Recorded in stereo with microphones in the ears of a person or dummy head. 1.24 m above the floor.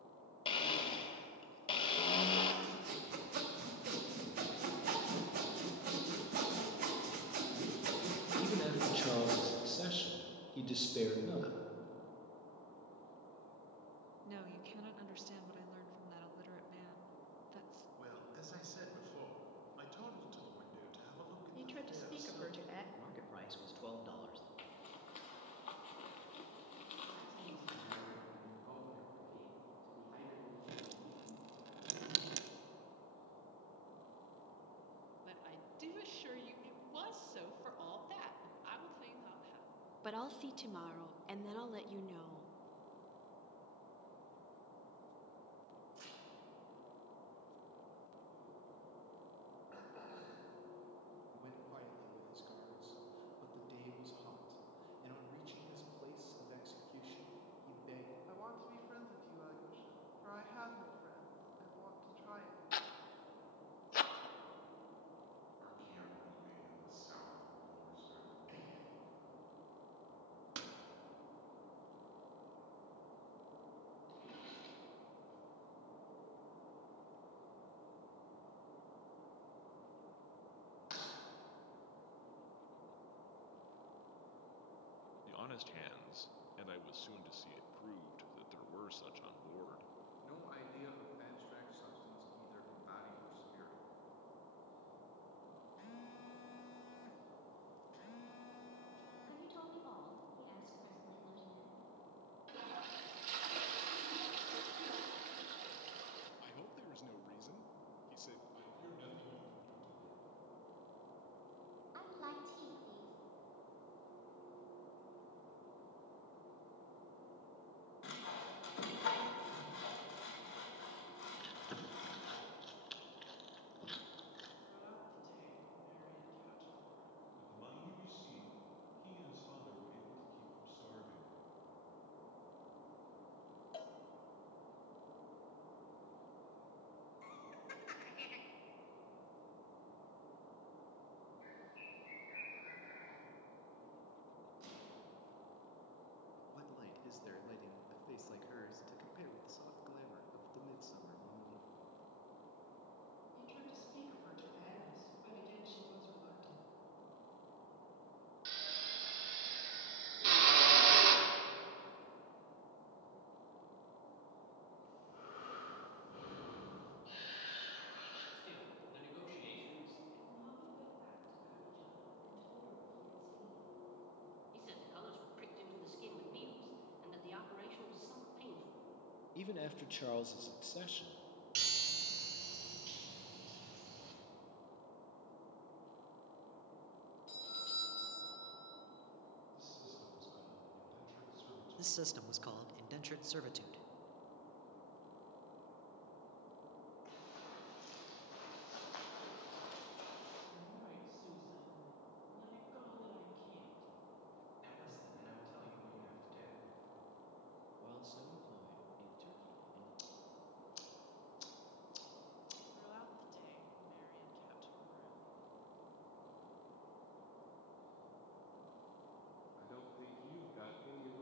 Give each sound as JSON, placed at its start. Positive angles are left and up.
{"t": 0.5, "sound": "a blender", "side_deg": 35, "distance_m": 1.0}
{"t": 2.6, "sound": "sawing", "side_deg": -50, "distance_m": 1.5}
{"t": 8.4, "sound": "a man speaking", "side_deg": 10, "distance_m": 1.6}
{"t": 14.2, "sound": "a woman speaking", "side_deg": -45, "distance_m": 0.9}
{"t": 18.0, "sound": "a man speaking", "side_deg": -70, "distance_m": 1.8}
{"t": 21.6, "sound": "a woman speaking", "side_deg": 10, "distance_m": 1.6}
{"t": 22.9, "sound": "a man speaking", "side_deg": 15, "distance_m": 2.0}
{"t": 24.6, "sound": "a zipper", "side_deg": 45, "distance_m": 1.2}
{"t": 27.1, "sound": "a man speaking", "side_deg": -70, "distance_m": 2.5}
{"t": 30.7, "sound": "dripping", "side_deg": -50, "distance_m": 0.6}
{"t": 35.2, "sound": "a woman speaking", "side_deg": -30, "distance_m": 0.8}
{"t": 40.0, "sound": "a woman speaking", "side_deg": 5, "distance_m": 0.5}
{"t": 46.0, "sound": "crumpling", "side_deg": -70, "distance_m": 5.5}
{"t": 49.7, "sound": "throat clearing", "side_deg": 15, "distance_m": 1.3}
{"t": 51.3, "sound": "a man speaking", "side_deg": -30, "distance_m": 1.5}
{"t": 58.3, "sound": "a woman speaking", "side_deg": -15, "distance_m": 1.2}
{"t": 62.7, "sound": "a zipper", "side_deg": 50, "distance_m": 0.5}
{"t": 65.6, "sound": "a man speaking", "side_deg": -65, "distance_m": 3.0}
{"t": 68.5, "sound": "a gunshot", "side_deg": -20, "distance_m": 2.0}
{"t": 70.5, "sound": "a door slam", "side_deg": -60, "distance_m": 1.3}
{"t": 74.1, "sound": "a drawer", "side_deg": 15, "distance_m": 4.5}
{"t": 80.9, "sound": "writing", "side_deg": 55, "distance_m": 6.0}
{"t": 85.3, "sound": "a man speaking", "side_deg": 65, "distance_m": 0.5}
{"t": 90.2, "sound": "a man speaking", "side_deg": 50, "distance_m": 1.5}
{"t": 95.8, "sound": "a phone buzzing", "side_deg": 55, "distance_m": 0.6}
{"t": 99.3, "sound": "a woman speaking", "side_deg": 15, "distance_m": 2.0}
{"t": 102.5, "sound": "a toilet flushing", "side_deg": -35, "distance_m": 0.8}
{"t": 106.4, "sound": "a man speaking", "side_deg": 40, "distance_m": 0.7}
{"t": 108.5, "sound": "a man speaking", "side_deg": -20, "distance_m": 5.5}
{"t": 111.9, "sound": "a woman speaking", "side_deg": -25, "distance_m": 1.5}
{"t": 118.0, "sound": "sawing", "side_deg": 55, "distance_m": 1.8}
{"t": 121.4, "sound": "chewing", "side_deg": 10, "distance_m": 1.4}
{"t": 124.6, "sound": "a woman speaking", "side_deg": 70, "distance_m": 5.5}
{"t": 127.4, "sound": "a man speaking", "side_deg": 20, "distance_m": 4.0}
{"t": 133.7, "sound": "a cowbell", "side_deg": 30, "distance_m": 0.7}
{"t": 137.2, "sound": "laughter", "side_deg": 45, "distance_m": 1.2}
{"t": 141.4, "sound": "a bird", "side_deg": 35, "distance_m": 3.5}
{"t": 144.6, "sound": "an explosion", "side_deg": -85, "distance_m": 4.5}
{"t": 146.4, "sound": "a man speaking", "side_deg": 70, "distance_m": 1.2}
{"t": 153.3, "sound": "a woman speaking", "side_deg": 65, "distance_m": 6.5}
{"t": 158.4, "sound": "a drill", "side_deg": -50, "distance_m": 1.3}
{"t": 164.8, "sound": "breathing", "side_deg": 40, "distance_m": 1.7}
{"t": 167.1, "sound": "a shout", "side_deg": 45, "distance_m": 6.5}
{"t": 168.3, "sound": "a man speaking", "side_deg": 55, "distance_m": 4.0}
{"t": 170.3, "sound": "a woman speaking", "side_deg": -65, "distance_m": 4.5}
{"t": 174.5, "sound": "a man speaking", "side_deg": 0, "distance_m": 2.5}
{"t": 179.3, "sound": "a man speaking", "side_deg": 35, "distance_m": 0.6}
{"t": 181.6, "sound": "a chime", "side_deg": -40, "distance_m": 4.0}
{"t": 187.3, "sound": "a doorbell", "side_deg": 50, "distance_m": 5.0}
{"t": 189.5, "sound": "a man speaking", "side_deg": -15, "distance_m": 6.5}
{"t": 191.8, "sound": "a man speaking", "side_deg": -65, "distance_m": 0.7}
{"t": 197.1, "sound": "running footsteps", "side_deg": 50, "distance_m": 4.0}
{"t": 200.5, "sound": "a woman speaking", "side_deg": -15, "distance_m": 2.0}
{"t": 204.6, "sound": "a man speaking", "side_deg": -5, "distance_m": 6.5}
{"t": 207.8, "sound": "a man speaking", "side_deg": -35, "distance_m": 0.9}
{"t": 210.0, "sound": "ticking", "side_deg": 70, "distance_m": 1.5}
{"t": 212.7, "sound": "a woman speaking", "side_deg": 75, "distance_m": 1.3}
{"t": 219.6, "sound": "a man speaking", "side_deg": 10, "distance_m": 1.0}